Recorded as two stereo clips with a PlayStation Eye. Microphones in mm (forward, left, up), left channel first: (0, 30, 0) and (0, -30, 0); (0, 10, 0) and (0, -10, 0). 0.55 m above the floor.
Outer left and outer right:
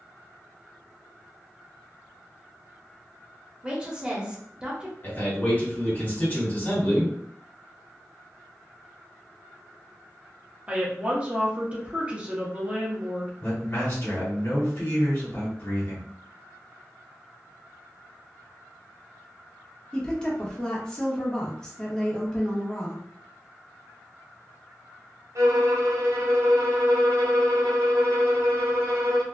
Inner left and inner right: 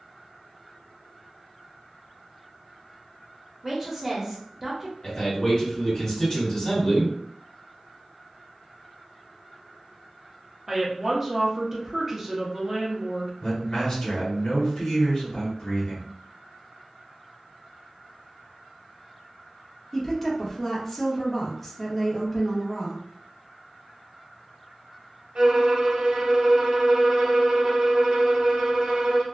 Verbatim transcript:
Rachel says, Doctor If I had waited for the Constituent Assembly... I at once offered to purchase it of the landlord. Let master have no fears about breathing. He picked up a flat silver box that lay open on the raw.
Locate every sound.
3.6 s a woman speaking: 20° right (ahead or behind), 0.8 m
5.0 s a man speaking: 30° left (ahead or behind), 1.7 m
10.7 s a woman speaking: 25° right (ahead or behind), 0.7 m
13.4 s a man speaking: 40° left (ahead or behind), 1.4 m
19.9 s a woman speaking: 10° left (ahead or behind), 0.8 m
25.4 s a violin: 60° right (ahead or behind), 0.7 m